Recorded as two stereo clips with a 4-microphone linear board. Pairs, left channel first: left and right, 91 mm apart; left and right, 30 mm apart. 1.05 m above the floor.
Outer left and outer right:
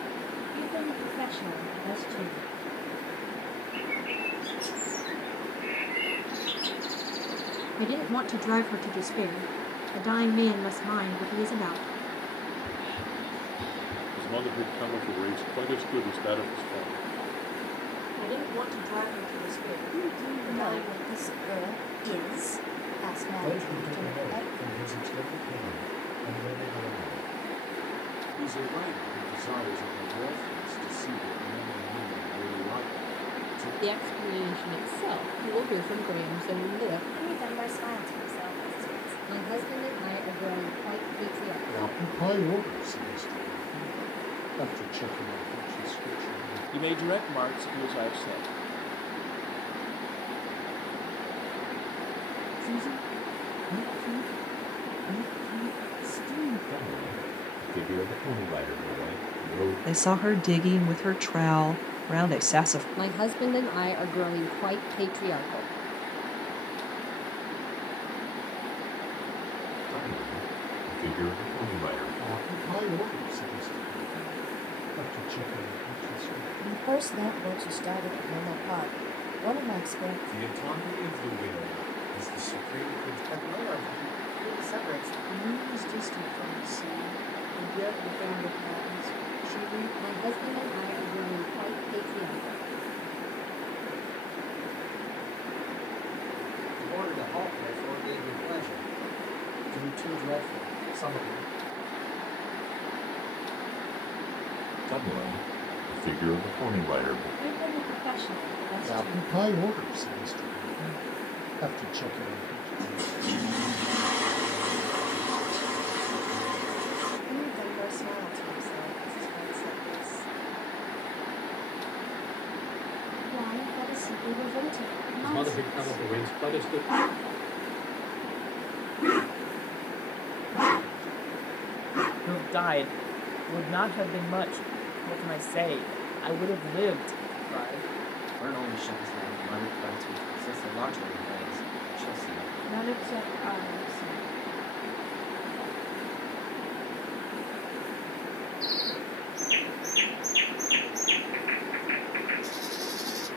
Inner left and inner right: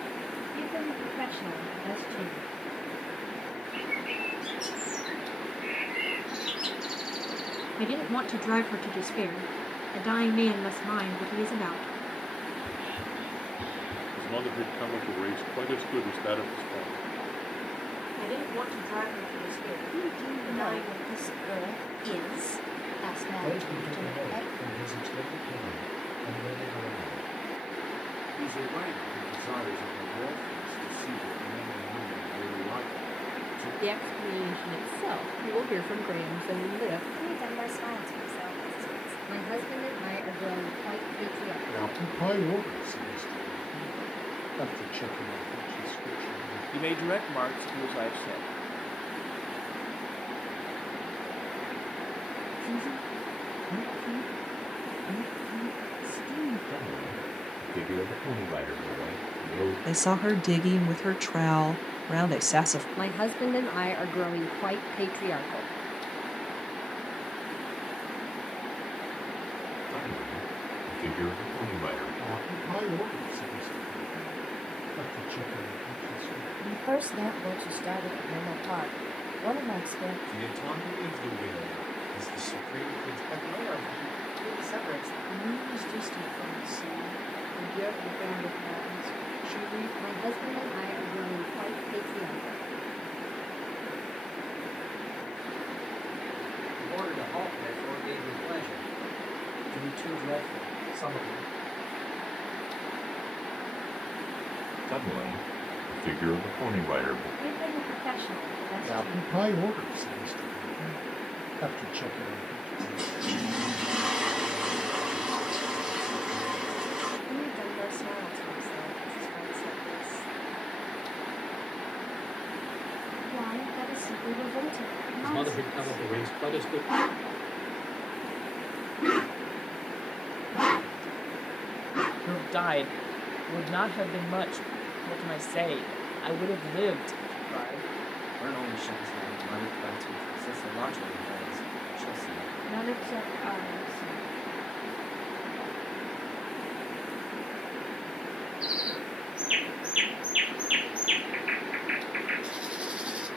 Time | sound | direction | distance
0.5 | a woman speaking | 80° right | 4.5 m
3.7 | a bird | 20° right (ahead or behind) | 1.8 m
7.8 | a woman speaking | 45° left (ahead or behind) | 1.2 m
12.6 | whispering | 55° right (ahead or behind) | 3 m
14.2 | a man speaking | 60° left (ahead or behind) | 0.8 m
18.2 | a woman speaking | 55° right (ahead or behind) | 4.5 m
19.9 | a woman speaking | 35° left (ahead or behind) | 0.9 m
23.4 | a man speaking | 30° right (ahead or behind) | 3 m
28.4 | a man speaking | 80° right | 4.5 m
33.8 | a woman speaking | 80° right | 0.7 m
37.1 | a woman speaking | 5° left (ahead or behind) | 2 m
39.3 | a woman speaking | 80° right | 4 m
41.7 | a man speaking | 75° left (ahead or behind) | 1.3 m
46.7 | a man speaking | 65° left (ahead or behind) | 0.6 m
52.6 | a woman speaking | 80° right | 3.5 m
56.7 | a man speaking | 75° right (ahead or behind) | 3.5 m
59.9 | a woman speaking | 10° right (ahead or behind) | 0.5 m
63.0 | a woman speaking | 60° left (ahead or behind) | 0.5 m
69.9 | a man speaking | 50° left (ahead or behind) | 2.5 m
72.2 | a man speaking | 80° right | 3 m
76.6 | a woman speaking | 60° right (ahead or behind) | 1.0 m
80.3 | a man speaking | 25° left (ahead or behind) | 2 m
83.3 | a man speaking | 25° right (ahead or behind) | 2.5 m
85.3 | a woman speaking | 35° right (ahead or behind) | 1.3 m
90.0 | a woman speaking | 65° right (ahead or behind) | 0.7 m
96.8 | a man speaking | 55° right (ahead or behind) | 4.5 m
99.7 | a man speaking | 30° right (ahead or behind) | 3 m
104.9 | a man speaking | 70° right (ahead or behind) | 1.2 m
107.4 | a woman speaking | 75° right (ahead or behind) | 4 m
108.8 | a man speaking | 55° right (ahead or behind) | 0.7 m
112.8 | a toilet flushing | 25° right (ahead or behind) | 2.5 m
117.3 | a woman speaking | 55° left (ahead or behind) | 1.5 m
123.3 | a woman speaking | 85° right | 2.5 m
125.2 | a man speaking | 20° left (ahead or behind) | 2.0 m
126.9 | a whoosh | 25° left (ahead or behind) | 0.7 m
132.3 | a man speaking | 25° left (ahead or behind) | 0.6 m
138.4 | a man speaking | 5° left (ahead or behind) | 1.1 m
142.6 | a woman speaking | 40° left (ahead or behind) | 1.5 m
148.6 | a bird | 40° right (ahead or behind) | 1.0 m